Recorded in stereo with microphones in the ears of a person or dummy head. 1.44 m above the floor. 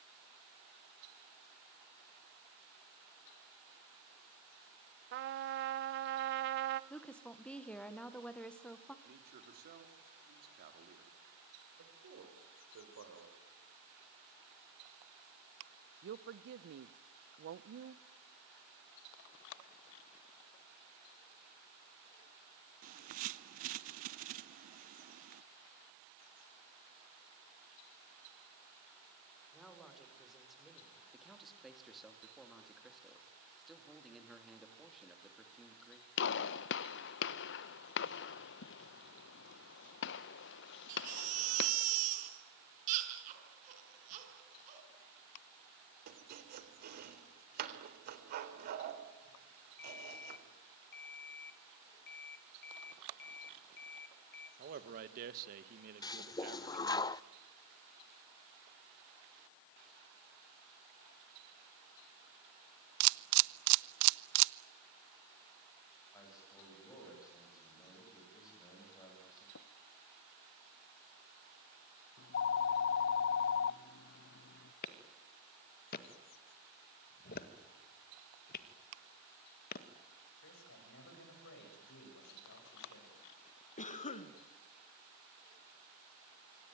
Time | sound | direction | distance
5.1 | a trumpet | 45° right (ahead or behind) | 0.8 m
6.9 | a woman speaking | 15° left (ahead or behind) | 1.1 m
9.1 | a man speaking | 45° right (ahead or behind) | 3.5 m
11.8 | a man speaking | 80° right | 5.5 m
16.0 | a woman speaking | 70° right (ahead or behind) | 0.8 m
22.8 | a bird | 40° right (ahead or behind) | 0.5 m
29.5 | a man speaking | 5° left (ahead or behind) | 4 m
31.1 | a man speaking | 5° right (ahead or behind) | 3.5 m
36.2 | a gunshot | 60° left (ahead or behind) | 0.9 m
40.9 | a baby crying | 50° right (ahead or behind) | 5.5 m
46.1 | chopping | 45° right (ahead or behind) | 3 m
49.8 | a ringtone | 55° left (ahead or behind) | 2.5 m
54.6 | a man speaking | 55° right (ahead or behind) | 2 m
56.0 | a toilet flushing | 20° left (ahead or behind) | 0.6 m
63.0 | a camera shutter | 55° right (ahead or behind) | 0.5 m
66.1 | a man speaking | 15° left (ahead or behind) | 10 m
69.5 | tapping | 70° left (ahead or behind) | 0.9 m
72.2 | a phone ringing | 50° left (ahead or behind) | 0.7 m
74.8 | a clap | 45° left (ahead or behind) | 1.7 m
80.4 | a man speaking | 75° left (ahead or behind) | 6 m
83.8 | a cough | 45° left (ahead or behind) | 1.5 m